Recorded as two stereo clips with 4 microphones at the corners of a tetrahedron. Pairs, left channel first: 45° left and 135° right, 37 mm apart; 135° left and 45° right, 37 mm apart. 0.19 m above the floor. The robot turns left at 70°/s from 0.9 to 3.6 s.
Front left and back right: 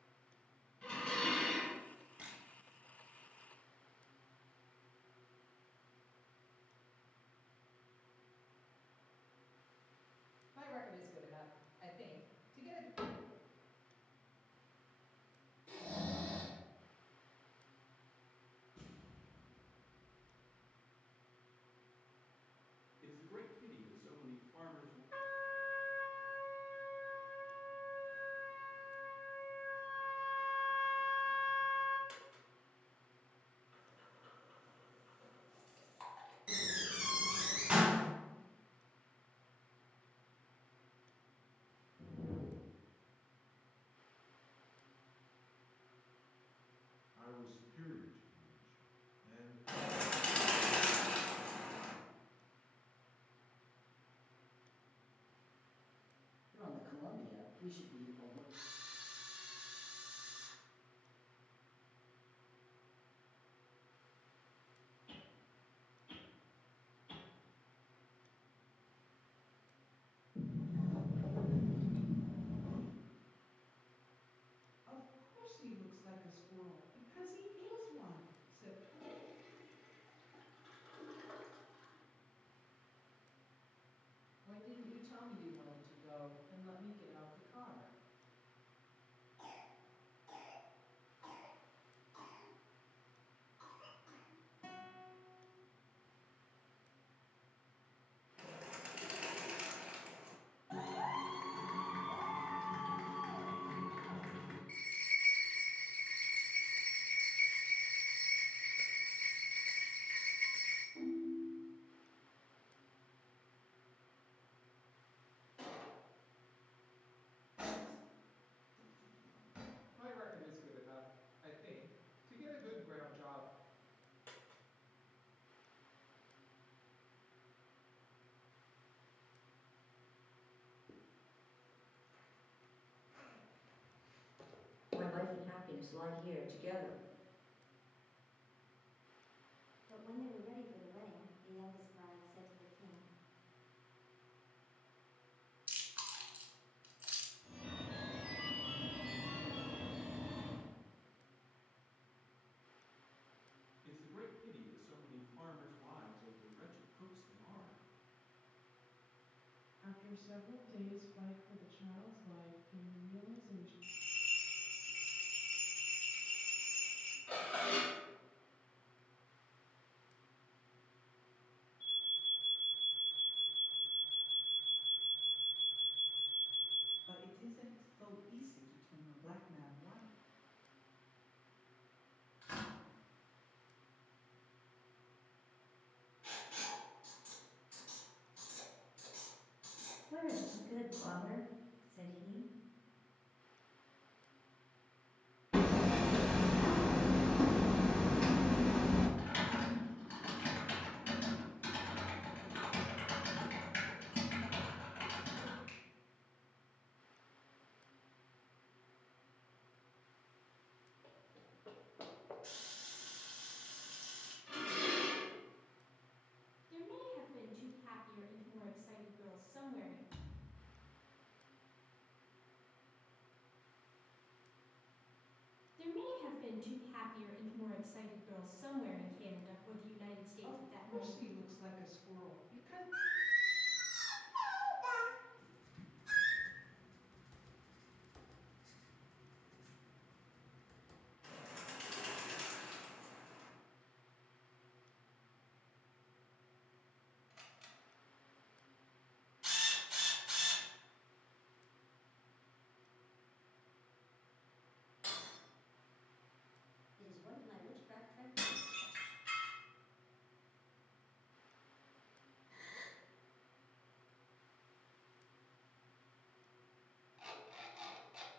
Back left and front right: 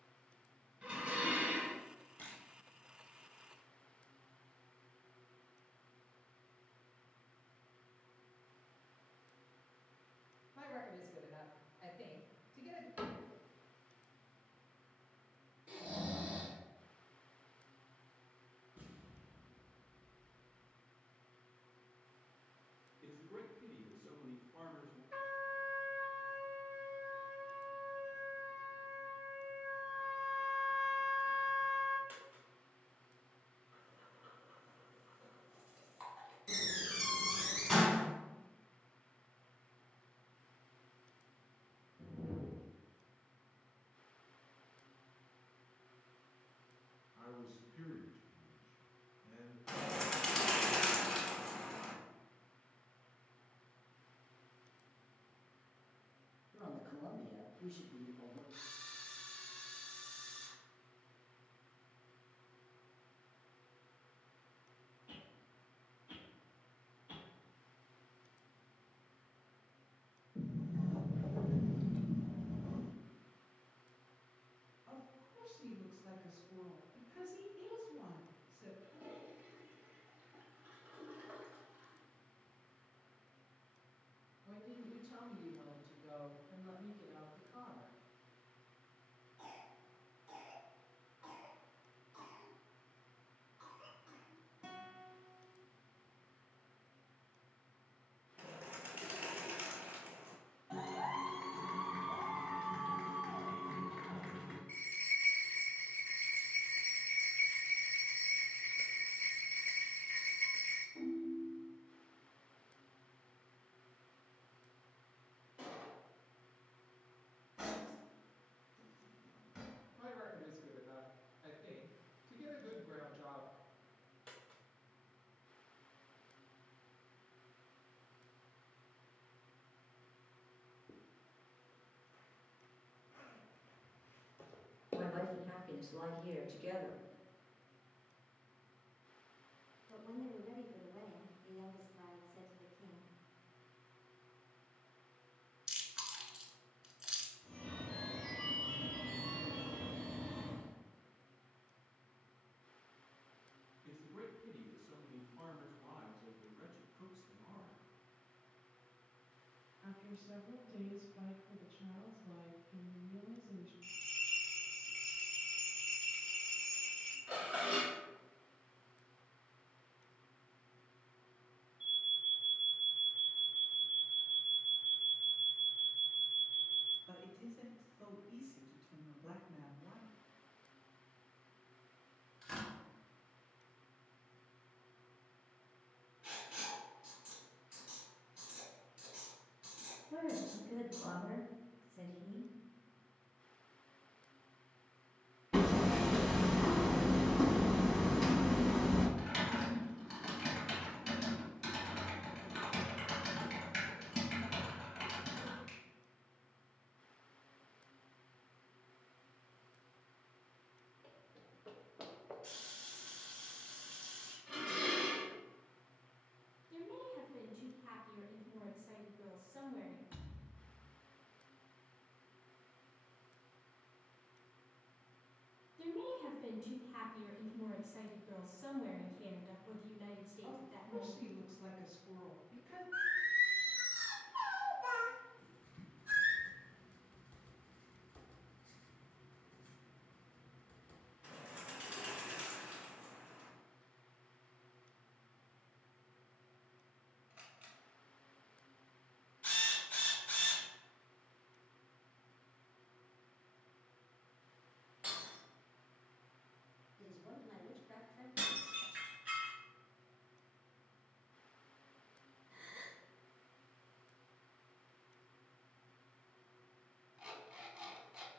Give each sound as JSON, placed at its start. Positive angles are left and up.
{"t": 0.8, "sound": "dishes clattering", "azimuth_deg": 5, "distance_m": 0.9}
{"t": 2.2, "sound": "a camera shutter", "azimuth_deg": 170, "distance_m": 1.0}
{"t": 10.6, "sound": "a woman speaking", "azimuth_deg": 95, "distance_m": 1.1}
{"t": 13.0, "sound": "a cupboard door", "azimuth_deg": -70, "distance_m": 1.2}
{"t": 15.7, "sound": "snoring", "azimuth_deg": 5, "distance_m": 1.5}
{"t": 18.8, "sound": "an explosion", "azimuth_deg": -20, "distance_m": 0.8}
{"t": 23.0, "sound": "a man speaking", "azimuth_deg": 5, "distance_m": 1.7}
{"t": 25.1, "sound": "a trumpet", "azimuth_deg": 20, "distance_m": 0.6}
{"t": 32.1, "sound": "a dropped coin", "azimuth_deg": -65, "distance_m": 1.1}
{"t": 33.7, "sound": "breathing", "azimuth_deg": -25, "distance_m": 1.3}
{"t": 36.5, "sound": "a door slam", "azimuth_deg": -150, "distance_m": 0.8}
{"t": 42.0, "sound": "a whoosh", "azimuth_deg": 30, "distance_m": 0.7}
{"t": 47.1, "sound": "a man speaking", "azimuth_deg": -110, "distance_m": 1.1}
{"t": 49.7, "sound": "a bird", "azimuth_deg": 65, "distance_m": 0.8}
{"t": 56.5, "sound": "a man speaking", "azimuth_deg": 85, "distance_m": 1.5}
{"t": 58.5, "sound": "a camera shutter", "azimuth_deg": 180, "distance_m": 0.7}
{"t": 65.1, "sound": "a whoosh", "azimuth_deg": -10, "distance_m": 1.6}
{"t": 70.3, "sound": "a sliding door", "azimuth_deg": 35, "distance_m": 1.4}
{"t": 74.9, "sound": "a woman speaking", "azimuth_deg": 25, "distance_m": 1.8}
{"t": 78.8, "sound": "a toilet flushing", "azimuth_deg": -45, "distance_m": 0.9}
{"t": 84.4, "sound": "a woman speaking", "azimuth_deg": 15, "distance_m": 1.8}
{"t": 89.4, "sound": "a cough", "azimuth_deg": -10, "distance_m": 1.9}
{"t": 94.6, "sound": "a guitar", "azimuth_deg": 5, "distance_m": 0.8}
{"t": 98.4, "sound": "a bird", "azimuth_deg": -80, "distance_m": 0.6}
{"t": 100.7, "sound": "a clap", "azimuth_deg": -40, "distance_m": 1.1}
{"t": 104.7, "sound": "a bell", "azimuth_deg": 90, "distance_m": 0.6}
{"t": 111.0, "sound": "a ringtone", "azimuth_deg": 50, "distance_m": 1.7}
{"t": 115.6, "sound": "a gunshot", "azimuth_deg": -15, "distance_m": 1.5}
{"t": 117.6, "sound": "cutlery clinking", "azimuth_deg": -110, "distance_m": 0.9}
{"t": 120.0, "sound": "a woman speaking", "azimuth_deg": -90, "distance_m": 1.3}
{"t": 124.3, "sound": "a dropped coin", "azimuth_deg": 60, "distance_m": 1.1}
{"t": 130.9, "sound": "a zipper", "azimuth_deg": 150, "distance_m": 0.5}
{"t": 134.9, "sound": "a woman speaking", "azimuth_deg": 55, "distance_m": 1.7}
{"t": 139.9, "sound": "a woman speaking", "azimuth_deg": 165, "distance_m": 1.0}
{"t": 145.7, "sound": "chewing", "azimuth_deg": -115, "distance_m": 0.5}
{"t": 147.4, "sound": "a phone ringing", "azimuth_deg": 175, "distance_m": 0.6}
{"t": 153.8, "sound": "a man speaking", "azimuth_deg": -120, "distance_m": 1.1}
{"t": 159.8, "sound": "a woman speaking", "azimuth_deg": 20, "distance_m": 1.6}
{"t": 163.8, "sound": "a bell", "azimuth_deg": 70, "distance_m": 0.7}
{"t": 167.3, "sound": "dishes clattering", "azimuth_deg": 5, "distance_m": 1.2}
{"t": 171.8, "sound": "an alarm", "azimuth_deg": 5, "distance_m": 2.0}
{"t": 177.1, "sound": "a man speaking", "azimuth_deg": 20, "distance_m": 1.9}
{"t": 182.4, "sound": "tearing paper", "azimuth_deg": 55, "distance_m": 1.9}
{"t": 186.2, "sound": "writing", "azimuth_deg": 10, "distance_m": 1.6}
{"t": 190.1, "sound": "a woman speaking", "azimuth_deg": 70, "distance_m": 1.4}
{"t": 195.5, "sound": "hammering", "azimuth_deg": 60, "distance_m": 0.6}
{"t": 199.2, "sound": "typing on a keyboard", "azimuth_deg": 45, "distance_m": 2.0}
{"t": 205.7, "sound": "a finger snap", "azimuth_deg": 65, "distance_m": 1.4}
{"t": 211.0, "sound": "running footsteps", "azimuth_deg": 30, "distance_m": 1.7}
{"t": 212.4, "sound": "a running tap", "azimuth_deg": 85, "distance_m": 1.1}
{"t": 214.5, "sound": "dishes clattering", "azimuth_deg": 65, "distance_m": 1.0}
{"t": 216.7, "sound": "a woman speaking", "azimuth_deg": -10, "distance_m": 1.6}
{"t": 220.1, "sound": "a thud", "azimuth_deg": -5, "distance_m": 1.6}
{"t": 225.8, "sound": "a woman speaking", "azimuth_deg": -95, "distance_m": 1.5}
{"t": 230.4, "sound": "a woman speaking", "azimuth_deg": -10, "distance_m": 1.2}
{"t": 232.9, "sound": "singing", "azimuth_deg": -60, "distance_m": 0.5}
{"t": 235.4, "sound": "writing", "azimuth_deg": 125, "distance_m": 0.9}
{"t": 241.2, "sound": "a bird", "azimuth_deg": -20, "distance_m": 1.6}
{"t": 247.3, "sound": "a camera shutter", "azimuth_deg": -55, "distance_m": 1.0}
{"t": 249.4, "sound": "a drill", "azimuth_deg": 150, "distance_m": 0.8}
{"t": 255.0, "sound": "breaking glass", "azimuth_deg": 5, "distance_m": 1.8}
{"t": 257.0, "sound": "a woman speaking", "azimuth_deg": 100, "distance_m": 1.0}
{"t": 258.4, "sound": "dishes clattering", "azimuth_deg": -10, "distance_m": 1.7}
{"t": 262.5, "sound": "a gasp", "azimuth_deg": -15, "distance_m": 0.8}
{"t": 267.2, "sound": "an alarm clock", "azimuth_deg": -85, "distance_m": 0.5}